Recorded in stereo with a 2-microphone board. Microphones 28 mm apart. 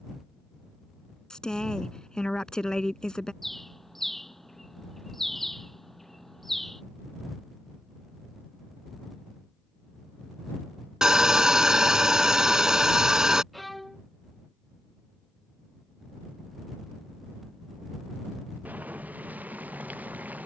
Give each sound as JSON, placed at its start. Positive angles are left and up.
{"t": 1.3, "sound": "a woman speaking", "side_deg": 30}
{"t": 3.4, "sound": "a bird", "side_deg": 15}
{"t": 11.0, "sound": "sawing", "side_deg": -25}
{"t": 13.5, "sound": "a violin", "side_deg": -5}
{"t": 18.6, "sound": "boiling", "side_deg": -85}